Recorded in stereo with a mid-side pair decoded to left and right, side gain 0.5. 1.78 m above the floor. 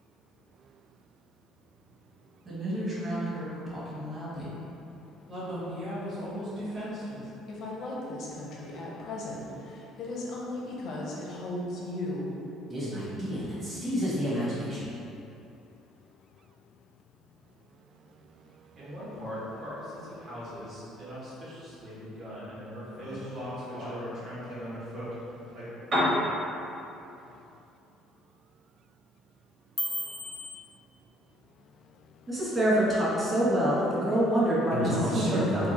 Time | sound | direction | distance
2.5 | a woman speaking | 35° right | 1.5 m
5.3 | a woman speaking | 45° right | 1.4 m
7.5 | a woman speaking | 60° left | 0.8 m
12.7 | a man speaking | 30° right | 1.3 m
18.8 | a man speaking | 50° right | 1.3 m
23.0 | a man speaking | 70° right | 1.8 m
25.9 | a piano | 45° right | 1.5 m
29.8 | a chime | 25° left | 0.5 m
32.3 | a woman speaking | 30° right | 1.4 m
34.7 | a man speaking | 50° right | 0.9 m